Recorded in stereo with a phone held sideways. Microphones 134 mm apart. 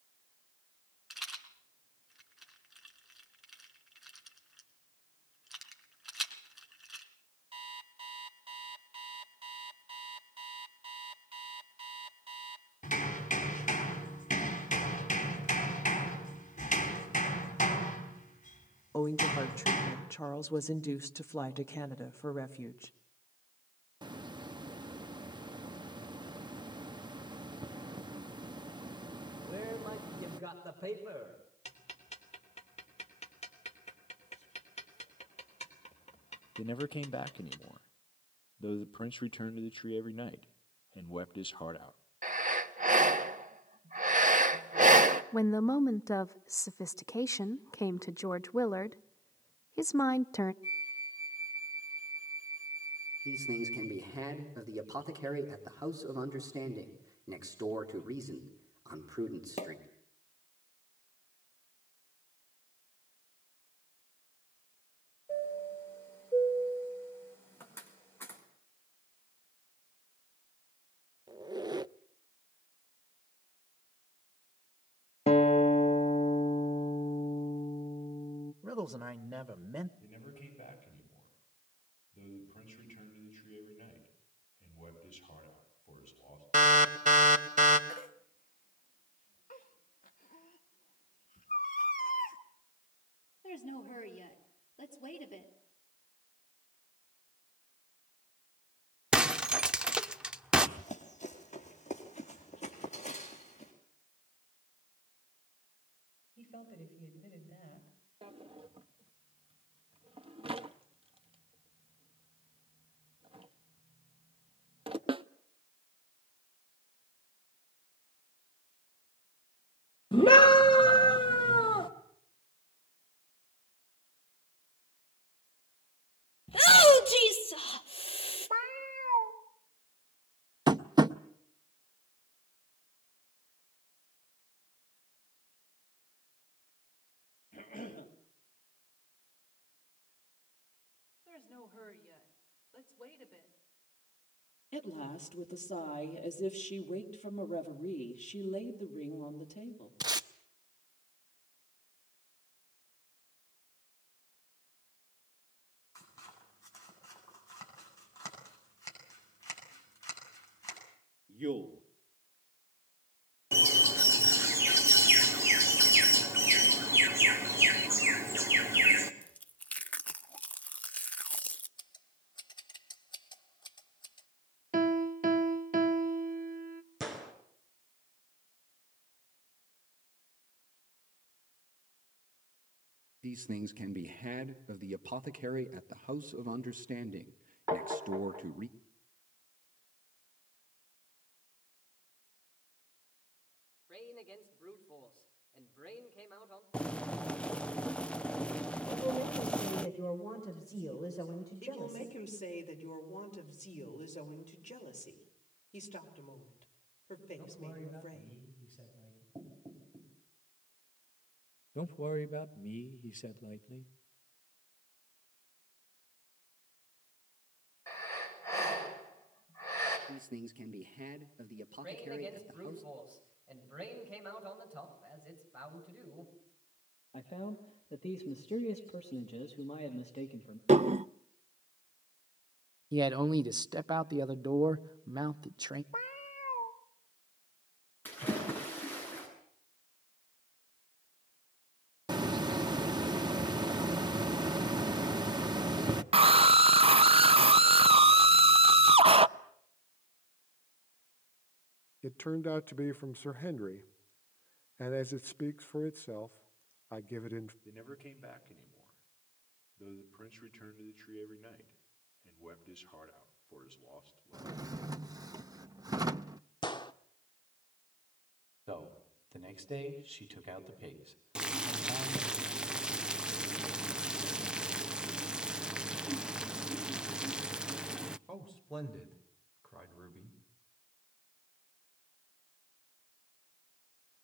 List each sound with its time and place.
1.1 s a rattle: centre (ahead or behind), 2.5 m
7.5 s an alarm clock: 45° right (ahead or behind), 2.5 m
12.8 s hammering: 65° left (ahead or behind), 4.5 m
18.9 s a woman speaking: 20° left (ahead or behind), 1.5 m
24.0 s a hiss: 35° right (ahead or behind), 1.0 m
29.4 s a man speaking: 25° right (ahead or behind), 4.5 m
31.6 s ticking: 50° left (ahead or behind), 3.5 m
36.6 s a man speaking: 40° left (ahead or behind), 0.7 m
42.2 s breathing: 65° right (ahead or behind), 1.2 m
45.3 s a woman speaking: 25° left (ahead or behind), 0.6 m
50.6 s a flute: 40° left (ahead or behind), 3 m
53.2 s a man speaking: 25° right (ahead or behind), 4 m
59.6 s a pop: 55° left (ahead or behind), 1.4 m
65.3 s a chime: 15° left (ahead or behind), 5 m
71.3 s a squeak: 30° right (ahead or behind), 0.5 m
75.3 s a guitar: 50° left (ahead or behind), 0.7 m
78.6 s a man speaking: 20° right (ahead or behind), 1.1 m
80.0 s a man speaking: 55° left (ahead or behind), 9.5 m
86.5 s an alarm: 65° right (ahead or behind), 3 m
87.9 s a baby crying: 80° left, 1.7 m
93.4 s a woman speaking: 60° left (ahead or behind), 4 m
99.1 s breaking glass: 5° right (ahead or behind), 1.1 m
100.8 s running footsteps: 60° left (ahead or behind), 3 m; by 103.7 s 50° left (ahead or behind), 5 m
106.4 s a woman speaking: 70° left (ahead or behind), 6.5 m
108.2 s a drawer: 40° right (ahead or behind), 0.9 m
115.1 s a snare drum: 40° right (ahead or behind), 0.5 m
120.1 s a scream: 35° left (ahead or behind), 2 m
126.5 s a shout: 40° left (ahead or behind), 1.8 m
128.5 s a cat meowing: 70° right (ahead or behind), 1.4 m
130.7 s tapping: 30° right (ahead or behind), 0.6 m
137.5 s a cough: 75° left (ahead or behind), 3.5 m
141.3 s a woman speaking: 10° left (ahead or behind), 5 m
144.7 s a woman speaking: 55° left (ahead or behind), 3.5 m
150.0 s tape being pulled: 30° right (ahead or behind), 0.7 m
155.9 s scissors: 25° left (ahead or behind), 8 m
161.3 s a man speaking: 70° right (ahead or behind), 1.7 m
163.5 s a bird: 20° right (ahead or behind), 1.9 m
169.2 s chewing: 10° left (ahead or behind), 0.7 m
171.8 s scissors: 35° left (ahead or behind), 1.0 m
174.7 s a piano: 75° right (ahead or behind), 1.0 m
177.0 s a gunshot: centre (ahead or behind), 4 m
183.2 s a man speaking: 75° right (ahead or behind), 1.2 m
187.7 s tapping: 25° right (ahead or behind), 3.5 m
193.9 s a man speaking: 10° left (ahead or behind), 4 m
196.7 s boiling: 10° left (ahead or behind), 0.7 m
198.9 s a woman speaking: 25° left (ahead or behind), 5 m
201.6 s a woman speaking: 55° left (ahead or behind), 5.5 m
207.4 s a man speaking: 10° left (ahead or behind), 9.5 m
209.3 s knocking: 30° right (ahead or behind), 4.5 m
211.8 s a man speaking: 65° left (ahead or behind), 1.3 m
217.9 s breathing: 20° left (ahead or behind), 6.5 m
220.1 s a man speaking: 75° right (ahead or behind), 1.8 m
221.8 s a man speaking: 10° right (ahead or behind), 8.5 m
227.1 s a man speaking: 50° left (ahead or behind), 2.5 m
230.7 s dishes clattering: 55° right (ahead or behind), 0.6 m
232.9 s a man speaking: 30° right (ahead or behind), 1.0 m
235.9 s a cat meowing: 55° left (ahead or behind), 1.0 m
238.1 s a splash: 15° left (ahead or behind), 9.5 m
242.1 s a hiss: 30° right (ahead or behind), 0.9 m
246.1 s a scream: 40° right (ahead or behind), 0.6 m
252.0 s a man speaking: 15° left (ahead or behind), 0.8 m
257.6 s a man speaking: 5° left (ahead or behind), 4 m
264.3 s a drawer: 25° right (ahead or behind), 0.6 m
266.6 s a gunshot: 35° left (ahead or behind), 0.8 m
268.7 s a man speaking: 45° right (ahead or behind), 4 m
271.4 s boiling: 5° right (ahead or behind), 0.6 m
278.3 s a man speaking: 5° left (ahead or behind), 5 m